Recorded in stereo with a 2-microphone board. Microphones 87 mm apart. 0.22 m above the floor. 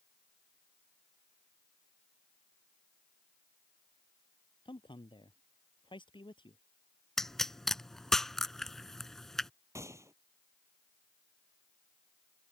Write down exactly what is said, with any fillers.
Come, come there. Christ be with you.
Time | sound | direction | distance
4.7 | a man speaking | 70° left (ahead or behind) | ?
7.2 | a pop | 5° left (ahead or behind) | ?
9.8 | a gunshot | 35° right (ahead or behind) | ?